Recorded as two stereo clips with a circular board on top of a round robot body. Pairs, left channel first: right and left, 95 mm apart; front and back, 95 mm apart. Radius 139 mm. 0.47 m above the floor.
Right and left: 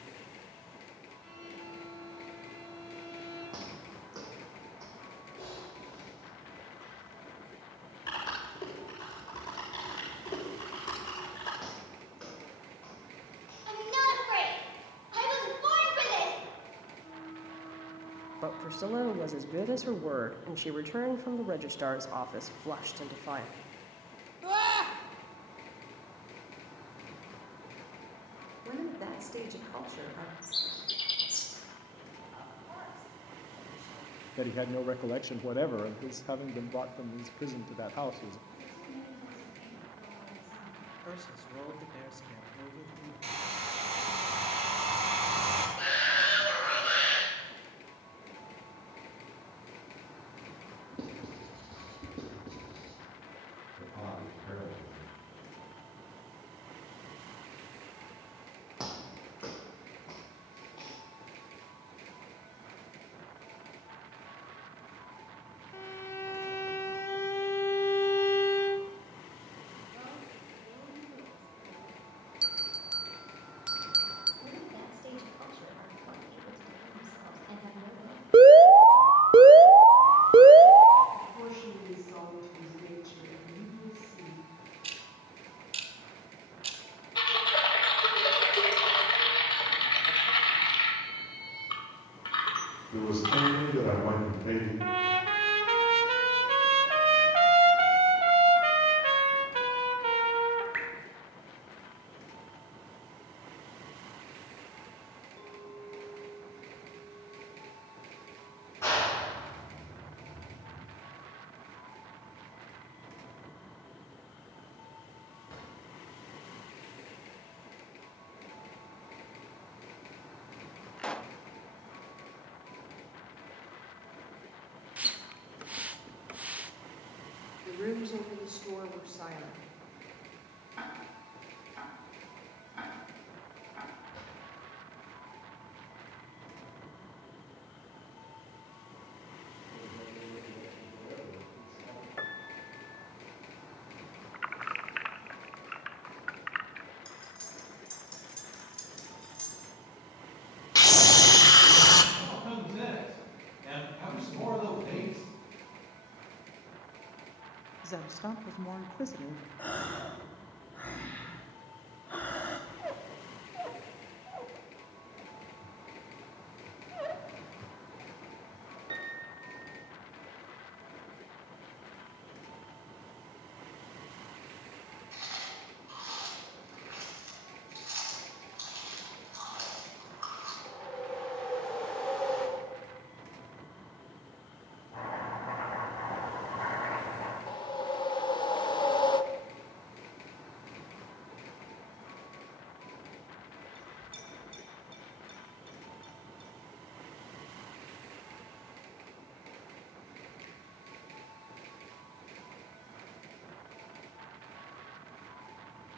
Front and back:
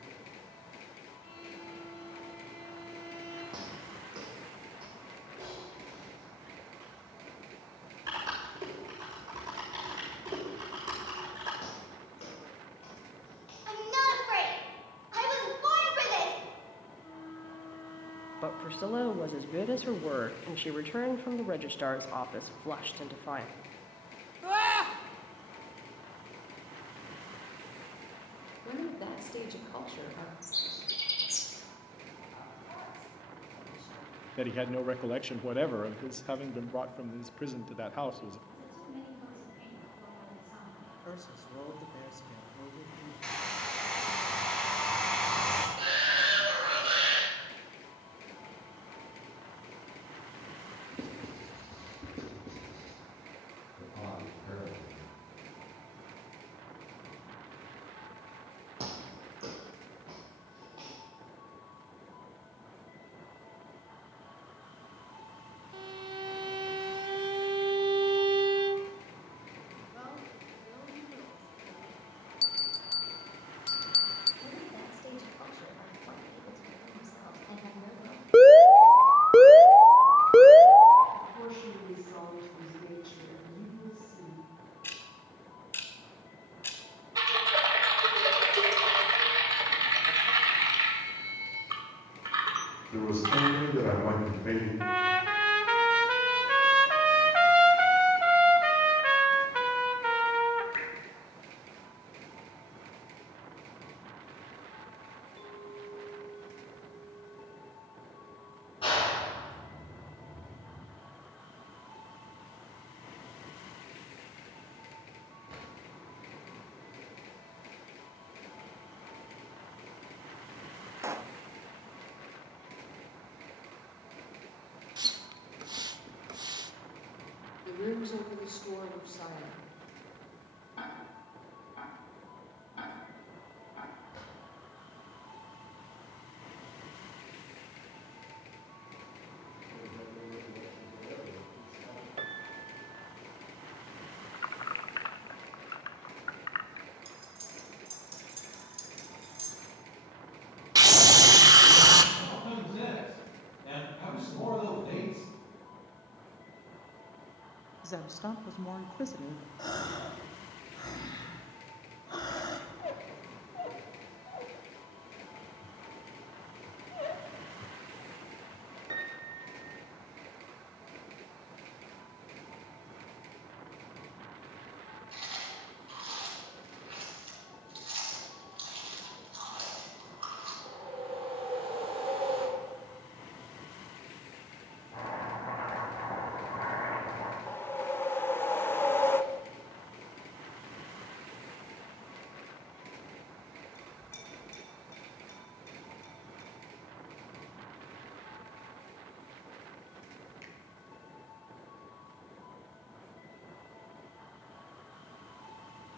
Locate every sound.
1.2 s a violin: 5° right, 5.5 m
3.5 s footsteps: 135° left, 2.5 m; by 5.0 s 150° left, 1.8 m
5.4 s typing on a keyboard: 135° right, 8 m
11.6 s footsteps: straight ahead, 3 m; by 13.7 s 25° right, 3.5 m
13.7 s a shout: 125° left, 3 m
17.0 s a flute: 60° right, 2 m
18.4 s a woman speaking: 60° left, 0.9 m
24.4 s a scream: 110° left, 1.5 m
28.6 s a woman speaking: 35° left, 2 m
30.4 s a bird: 55° right, 1.8 m
32.3 s a woman speaking: 25° left, 4.5 m
34.4 s a man speaking: 80° right, 0.8 m
38.5 s a woman speaking: 105° right, 6.5 m
41.0 s a man speaking: 5° right, 1.4 m
43.2 s a hair dryer: 80° left, 1.7 m
45.8 s a shout: 165° right, 3.5 m
50.9 s writing: 120° left, 3.5 m
53.8 s a man speaking: 10° right, 5 m
58.8 s footsteps: 175° left, 2.0 m; by 61.0 s 135° right, 4 m
65.7 s a violin: 150° right, 0.7 m
69.9 s a woman speaking: 90° left, 2.5 m
72.4 s a bell: 10° left, 0.5 m
74.4 s a woman speaking: 50° left, 3 m
78.3 s an alarm: 80° left, 0.5 m
81.2 s a woman speaking: 40° right, 5.5 m
84.8 s ticking: 70° left, 0.7 m
87.2 s typing on a keyboard: 130° right, 1.7 m
92.9 s a man speaking: 70° right, 8.5 m
94.8 s a trumpet: 100° left, 1.1 m
100.7 s dripping: 15° left, 2 m
105.4 s a clink: 25° right, 2 m
108.8 s a clap: 25° right, 5.5 m
115.5 s a drawer: 145° right, 5 m
121.0 s a pop: 160° right, 0.6 m
125.0 s a splash: 160° left, 0.6 m
127.7 s a woman speaking: 15° left, 2.0 m
130.8 s ticking: 10° left, 5 m
134.1 s a drawer: 55° right, 7 m
139.7 s a man speaking: 70° right, 8.5 m
142.2 s a piano: 160° right, 0.6 m
144.3 s keys jangling: straight ahead, 0.6 m
147.1 s cutlery clinking: 170° right, 2 m
150.8 s a scream: 135° right, 1.5 m
152.1 s a man speaking: 15° left, 5 m
157.8 s a woman speaking: 45° right, 1.0 m
159.6 s a gasp: 25° right, 1.7 m
162.7 s a squeak: 5° left, 0.5 m
168.9 s a piano: 130° left, 1.5 m
175.1 s chewing: 155° left, 4.5 m
180.6 s a whoosh: 170° right, 2.5 m
184.9 s chopping: 45° right, 8 m
187.5 s a whoosh: 65° right, 0.7 m
193.8 s a clink: 65° left, 3.5 m
200.4 s a finger snap: 120° left, 2.5 m